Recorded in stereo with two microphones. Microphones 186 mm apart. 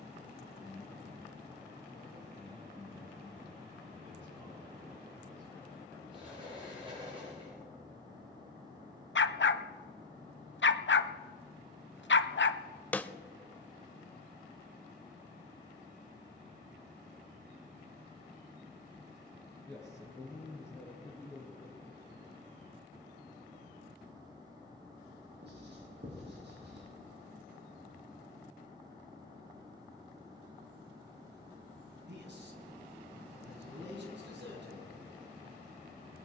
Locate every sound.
0.6 s a man speaking: 5° left (ahead or behind), 5 m
6.1 s a sliding door: 25° right (ahead or behind), 6 m
9.2 s a dog barking: 80° left, 0.6 m
12.9 s a snare drum: 10° left (ahead or behind), 0.5 m
19.6 s a man speaking: 15° left (ahead or behind), 5 m
25.4 s writing: 65° right (ahead or behind), 6 m
32.1 s a man speaking: 70° right (ahead or behind), 3.5 m